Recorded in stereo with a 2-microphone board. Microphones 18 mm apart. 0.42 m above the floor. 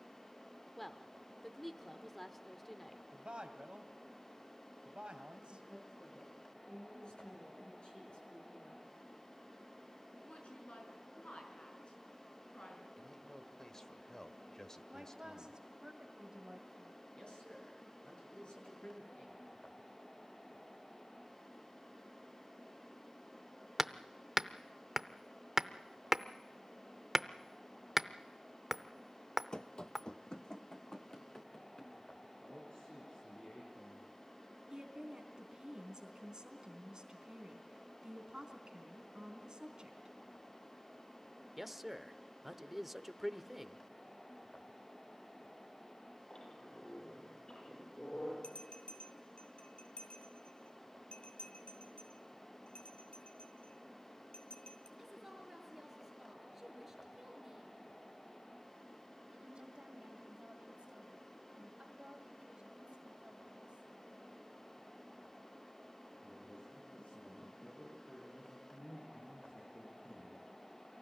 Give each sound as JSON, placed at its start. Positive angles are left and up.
{"t": 0.8, "sound": "a woman speaking", "side_deg": 10, "distance_m": 0.7}
{"t": 3.1, "sound": "a man speaking", "side_deg": -65, "distance_m": 2.5}
{"t": 5.5, "sound": "a woman speaking", "side_deg": 60, "distance_m": 7.0}
{"t": 10.2, "sound": "a woman speaking", "side_deg": 70, "distance_m": 5.0}
{"t": 13.0, "sound": "a man speaking", "side_deg": 20, "distance_m": 1.4}
{"t": 14.9, "sound": "a woman speaking", "side_deg": -30, "distance_m": 2.5}
{"t": 17.2, "sound": "a man speaking", "side_deg": 65, "distance_m": 7.5}
{"t": 23.8, "sound": "hammering", "side_deg": -15, "distance_m": 0.6}
{"t": 29.5, "sound": "running footsteps", "side_deg": 40, "distance_m": 0.5}
{"t": 32.4, "sound": "a man speaking", "side_deg": 55, "distance_m": 5.0}
{"t": 34.7, "sound": "a woman speaking", "side_deg": -30, "distance_m": 3.5}
{"t": 41.6, "sound": "a man speaking", "side_deg": -5, "distance_m": 0.9}
{"t": 46.3, "sound": "a squeak", "side_deg": 35, "distance_m": 9.5}
{"t": 48.4, "sound": "a bell", "side_deg": 65, "distance_m": 1.9}
{"t": 55.0, "sound": "a woman speaking", "side_deg": 0, "distance_m": 6.0}
{"t": 59.3, "sound": "a woman speaking", "side_deg": -60, "distance_m": 2.5}
{"t": 66.2, "sound": "a man speaking", "side_deg": 80, "distance_m": 6.5}